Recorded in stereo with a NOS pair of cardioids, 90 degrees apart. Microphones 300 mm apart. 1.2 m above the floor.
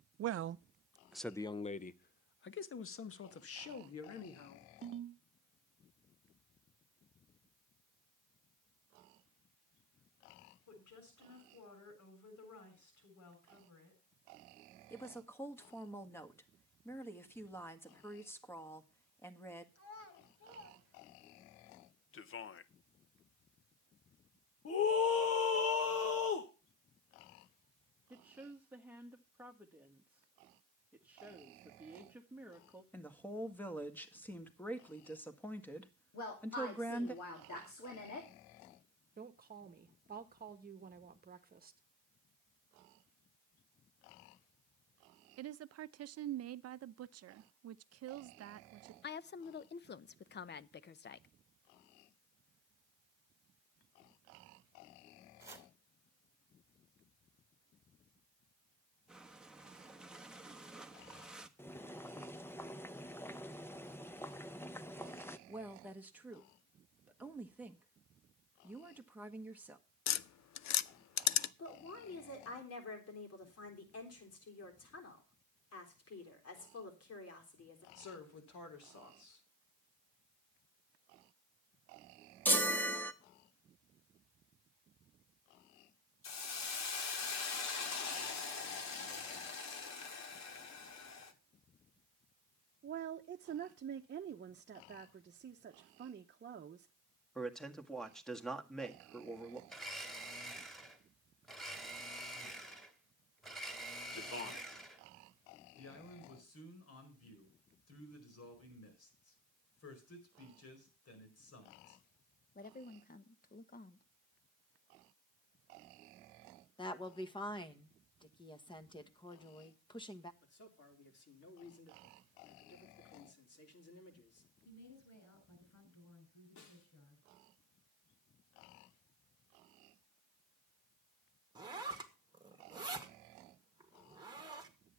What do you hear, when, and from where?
0.2 s a man speaking: 55° right, 0.6 m; by 4.7 s 55° left, 2 m
4.8 s a ringtone: 45° right, 0.6 m
10.7 s a woman speaking: 70° left, 7 m
14.9 s a woman speaking: 10° left, 1.6 m
19.8 s a child speaking: 50° left, 4 m
22.1 s a man speaking: 45° left, 0.8 m
24.6 s a scream: 55° left, 1.6 m
28.1 s a woman speaking: 5° right, 1.5 m
32.9 s a woman speaking: 5° left, 1.7 m
36.1 s a woman speaking: 65° left, 3 m
39.2 s a woman speaking: 30° right, 1.3 m
45.4 s a woman speaking: 55° right, 0.7 m
49.0 s a woman speaking: 35° left, 0.7 m
55.4 s chopping: 10° right, 2.5 m
59.1 s breathing: straight ahead, 1.2 m
61.6 s boiling: 10° left, 0.7 m
65.5 s a woman speaking: 5° right, 1.1 m
70.1 s tapping: 65° left, 0.6 m
71.6 s a woman speaking: 55° left, 4 m
78.0 s a woman speaking: 70° left, 4 m
82.5 s a chime: 5° left, 1.5 m
86.2 s a hiss: 65° left, 1.7 m
92.8 s a woman speaking: 40° right, 0.9 m
97.3 s a man speaking: straight ahead, 1.7 m
99.7 s a blender: straight ahead, 2.5 m
104.1 s a man speaking: 65° left, 2 m
105.8 s a man speaking: 55° left, 4.5 m
112.5 s a woman speaking: 30° left, 1.3 m
116.8 s a woman speaking: 15° left, 1.4 m
120.4 s a man speaking: 55° left, 3.5 m
124.7 s a woman speaking: 65° left, 6 m
126.6 s a snare drum: 70° left, 2.5 m
131.6 s a zipper: 15° right, 1.9 m